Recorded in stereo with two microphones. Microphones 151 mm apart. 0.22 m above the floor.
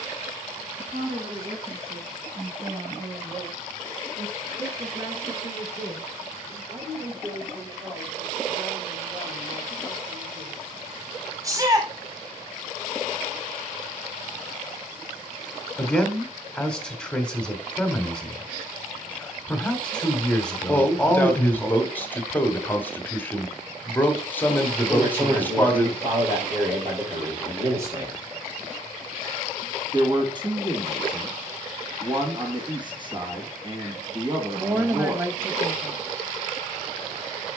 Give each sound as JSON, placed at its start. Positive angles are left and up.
{"t": 0.8, "sound": "a woman speaking", "side_deg": -55, "distance_m": 1.8}
{"t": 6.7, "sound": "a woman speaking", "side_deg": -15, "distance_m": 4.0}
{"t": 11.4, "sound": "a shout", "side_deg": -25, "distance_m": 1.3}
{"t": 15.8, "sound": "a man speaking", "side_deg": 10, "distance_m": 1.2}
{"t": 20.7, "sound": "a man speaking", "side_deg": 15, "distance_m": 1.0}
{"t": 24.9, "sound": "a man speaking", "side_deg": -20, "distance_m": 4.0}
{"t": 29.9, "sound": "a man speaking", "side_deg": -30, "distance_m": 2.5}
{"t": 34.5, "sound": "a woman speaking", "side_deg": -15, "distance_m": 1.1}